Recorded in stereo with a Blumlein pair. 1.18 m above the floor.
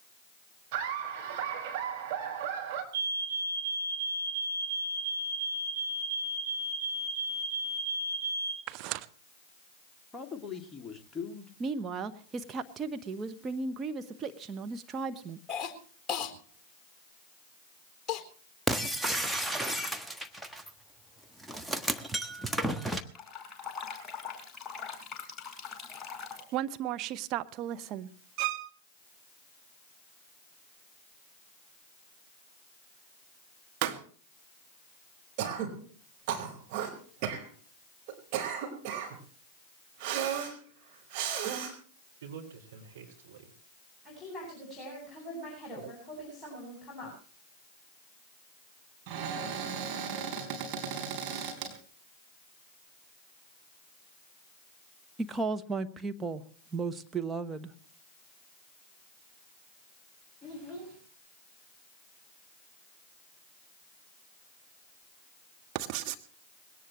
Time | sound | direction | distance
0.7 | laughter | 45° right | 6 m
2.9 | a fire alarm | 55° right | 6 m
8.7 | tearing paper | 40° right | 0.7 m
10.1 | a man speaking | 10° left | 2.5 m
11.6 | a woman speaking | 25° right | 1.2 m
15.5 | a cough | 15° left | 4 m
18.7 | breaking glass | 5° right | 1.2 m
23.1 | dripping | 15° left | 5.5 m
26.5 | a woman speaking | 40° right | 0.9 m
28.4 | a violin | 45° right | 1.3 m
33.8 | a pop | 45° right | 2 m
35.4 | throat clearing | 45° right | 4.5 m
42.2 | a man speaking | 60° right | 5.5 m
44.0 | a woman speaking | 5° left | 9 m
49.1 | a cupboard door | 40° right | 4 m
55.2 | a woman speaking | 15° right | 1.2 m
60.4 | a child speaking | 10° right | 7 m
65.8 | writing | 40° right | 1.3 m